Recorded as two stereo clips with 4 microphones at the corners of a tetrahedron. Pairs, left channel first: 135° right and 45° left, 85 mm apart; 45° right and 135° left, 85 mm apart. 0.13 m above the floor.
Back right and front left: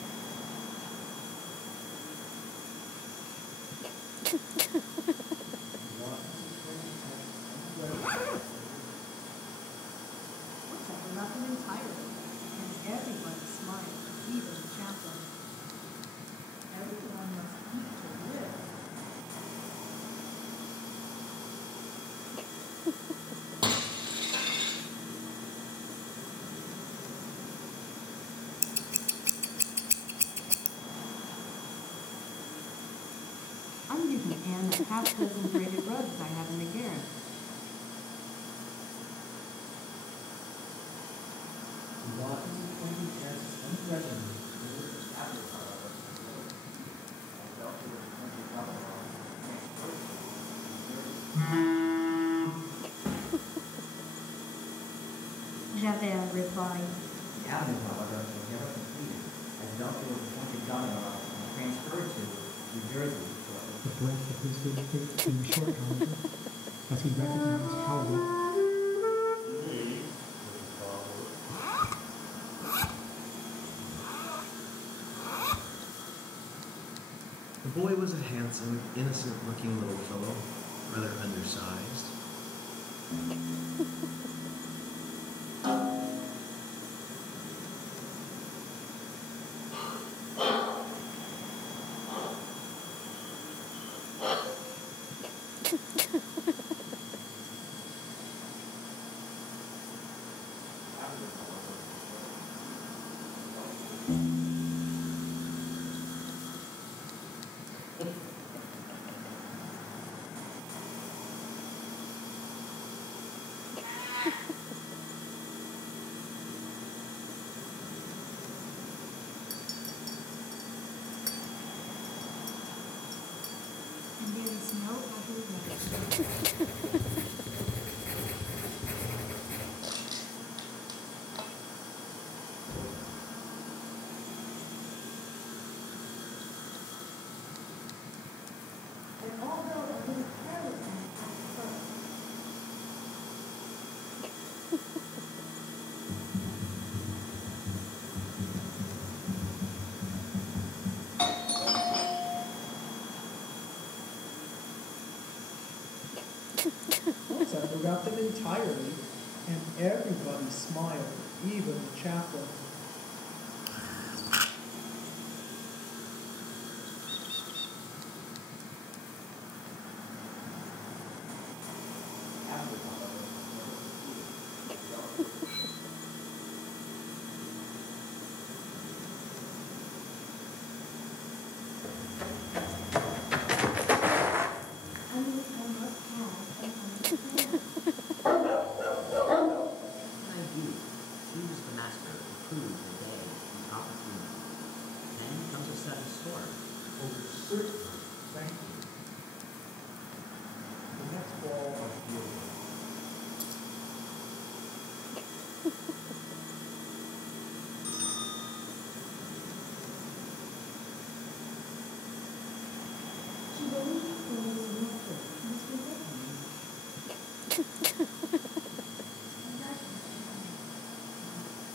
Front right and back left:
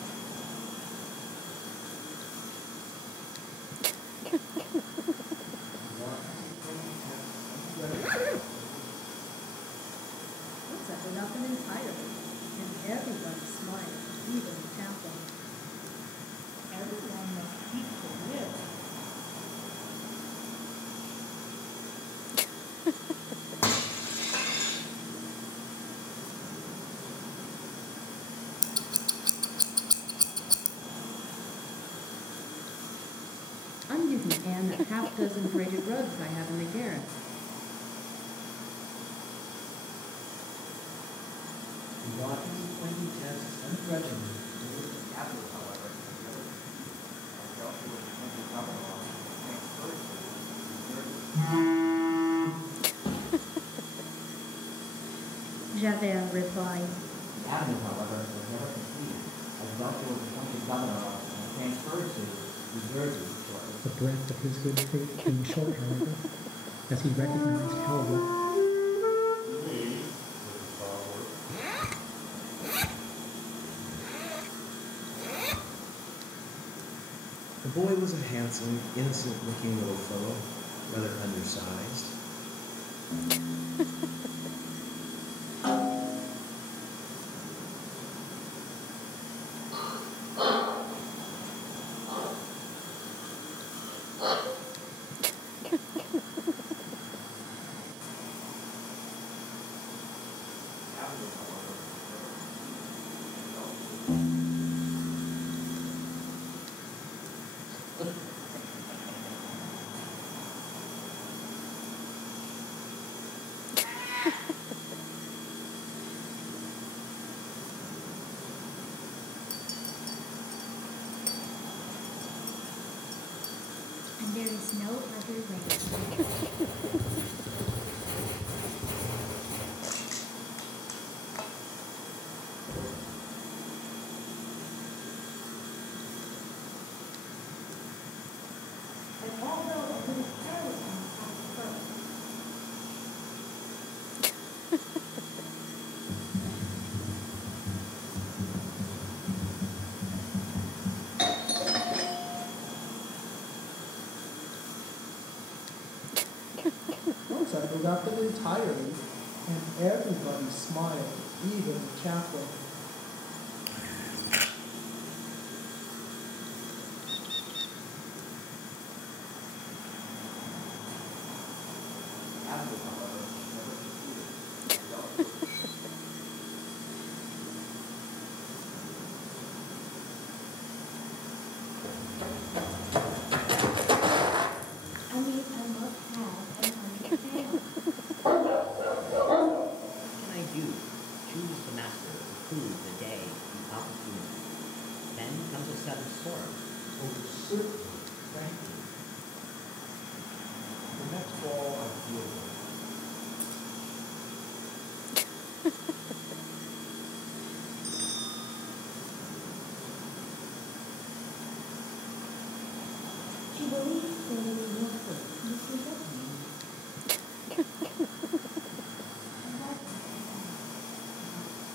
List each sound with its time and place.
5.8 s a man speaking: 30° left, 6.5 m; by 8.8 s 35° left, 8 m
7.8 s a zipper: straight behind, 0.6 m
10.7 s a woman speaking: 25° right, 1.4 m
16.7 s a woman speaking: 55° left, 2 m
23.6 s breaking glass: 20° left, 2.5 m
28.6 s scissors: 100° left, 0.6 m
33.9 s a woman speaking: 170° right, 1.3 m
42.0 s a man speaking: 35° left, 4.5 m
45.0 s a man speaking: 50° left, 4 m
51.3 s a phone buzzing: 135° left, 2.5 m
53.0 s a thud: 25° right, 2.5 m
55.7 s a woman speaking: straight behind, 1.0 m
57.4 s a man speaking: 175° left, 2.5 m
63.8 s a man speaking: 75° left, 1.0 m
67.2 s a flute: 80° right, 2.0 m
69.5 s a man speaking: 50° left, 4 m
71.5 s a zipper: 140° right, 0.6 m
77.6 s a man speaking: 20° right, 1.7 m
83.1 s a piano: 100° right, 1.6 m
85.6 s a snare drum: 20° left, 4 m
89.7 s breathing: 145° left, 2 m
94.5 s a cowbell: 70° left, 1.0 m
100.8 s a man speaking: 35° left, 6 m
104.1 s a piano: 95° right, 1.8 m
107.7 s laughter: 160° left, 4 m
113.8 s a cat meowing: 70° left, 4.5 m
119.5 s a clink: 85° left, 1.3 m
124.2 s a woman speaking: 40° left, 1.6 m
125.6 s writing: 160° left, 2.5 m
129.8 s crushing: 10° left, 1.2 m
132.7 s knocking: 130° right, 1.8 m
139.2 s a woman speaking: straight ahead, 6 m
146.1 s typing on a keyboard: 30° left, 1.8 m
151.2 s a doorbell: 175° right, 1.6 m
157.3 s a woman speaking: 140° left, 2.5 m
163.7 s a camera shutter: 90° left, 0.6 m
167.0 s a bird: 110° right, 0.7 m
172.3 s a man speaking: 60° left, 4.5 m
175.4 s cutlery clinking: 70° right, 0.8 m
181.8 s footsteps: 135° left, 3.5 m; by 185.0 s 90° left, 1.3 m
185.1 s a woman speaking: 125° right, 2.5 m
188.2 s a dog barking: 130° left, 5.5 m
190.0 s a man speaking: 110° right, 1.6 m
197.0 s a woman speaking: 15° right, 5 m
201.0 s a man speaking: 35° left, 2.5 m
203.4 s scissors: 60° left, 1.3 m
207.8 s a bell: 100° left, 2 m
213.5 s a woman speaking: 60° left, 2 m
219.4 s a woman speaking: 85° right, 2.5 m